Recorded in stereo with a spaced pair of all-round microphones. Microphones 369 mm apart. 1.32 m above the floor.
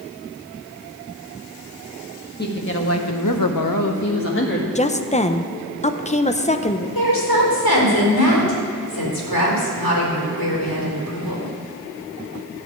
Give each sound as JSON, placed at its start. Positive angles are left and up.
{"t": 2.4, "sound": "a woman speaking", "side_deg": 30, "distance_m": 1.7}
{"t": 4.8, "sound": "a woman speaking", "side_deg": 20, "distance_m": 0.6}
{"t": 7.0, "sound": "a woman speaking", "side_deg": 75, "distance_m": 3.5}